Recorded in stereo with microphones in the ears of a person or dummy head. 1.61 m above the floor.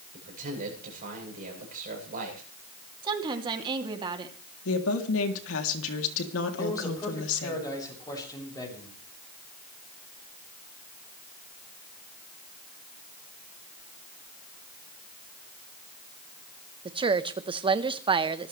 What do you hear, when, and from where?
0.1 s a man speaking: 50° right (ahead or behind), 9 m
3.0 s a woman speaking: 20° right (ahead or behind), 3 m
4.7 s a woman speaking: 75° left (ahead or behind), 3 m
6.6 s a man speaking: 20° left (ahead or behind), 7.5 m
16.9 s a woman speaking: 30° right (ahead or behind), 1.2 m